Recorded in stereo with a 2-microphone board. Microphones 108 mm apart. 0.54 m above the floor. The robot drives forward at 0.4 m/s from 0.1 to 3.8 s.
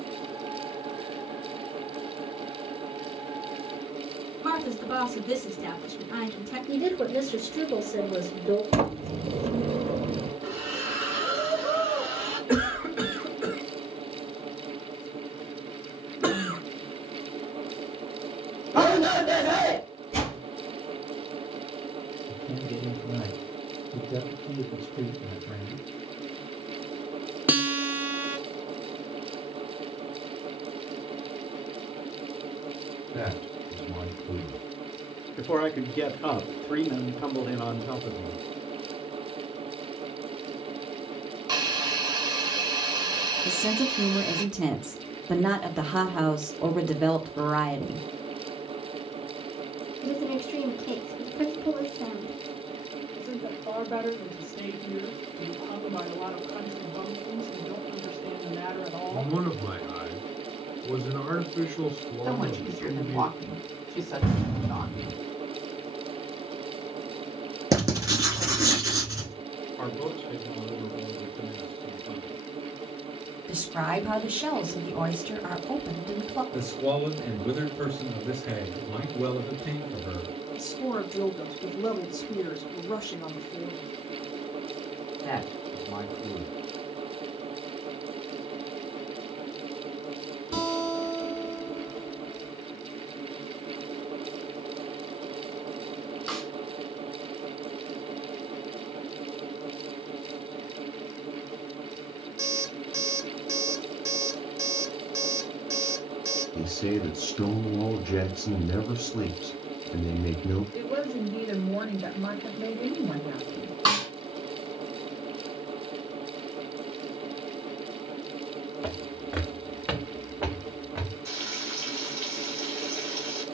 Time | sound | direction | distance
4.4 | a woman speaking | 25° right (ahead or behind) | 3 m
6.7 | a woman speaking | 30° right (ahead or behind) | 1.2 m
8.7 | a sliding door | 70° right (ahead or behind) | 0.5 m
10.4 | a splash | 20° right (ahead or behind) | 1.8 m
12.5 | a cough | 20° right (ahead or behind) | 1.5 m
18.7 | a shout | 35° right (ahead or behind) | 2.5 m
20.1 | a whoosh | 70° right (ahead or behind) | 3 m
22.3 | a man speaking | 15° right (ahead or behind) | 2.5 m
27.5 | a guitar | 15° right (ahead or behind) | 0.5 m
33.1 | a man speaking | 30° right (ahead or behind) | 2 m
35.4 | a man speaking | 15° left (ahead or behind) | 0.7 m
41.5 | a hiss | 40° right (ahead or behind) | 0.6 m
43.5 | a woman speaking | 5° right (ahead or behind) | 0.7 m
50.0 | a woman speaking | 20° right (ahead or behind) | 1.2 m
53.2 | a woman speaking | 45° right (ahead or behind) | 2.5 m
59.1 | a man speaking | 15° right (ahead or behind) | 1.7 m
62.2 | a woman speaking | 35° right (ahead or behind) | 3 m
64.2 | an explosion | 50° right (ahead or behind) | 3.5 m
67.7 | writing | 35° right (ahead or behind) | 1.4 m
69.8 | a man speaking | 10° left (ahead or behind) | 1.1 m
73.5 | a woman speaking | 15° right (ahead or behind) | 1.2 m
76.5 | a man speaking | 20° right (ahead or behind) | 3 m
80.6 | a woman speaking | 35° left (ahead or behind) | 0.9 m
85.2 | a man speaking | 20° left (ahead or behind) | 1.7 m
90.5 | a guitar | 60° right (ahead or behind) | 3.5 m
96.3 | a snare drum | 5° left (ahead or behind) | 0.7 m
102.4 | an alarm clock | 25° right (ahead or behind) | 0.7 m
106.5 | a man speaking | 30° left (ahead or behind) | 1.1 m
110.7 | a woman speaking | 35° right (ahead or behind) | 2.5 m
113.8 | a snare drum | 45° right (ahead or behind) | 3 m
118.8 | footsteps | 10° left (ahead or behind) | 2 m
121.2 | frying | 25° right (ahead or behind) | 1.9 m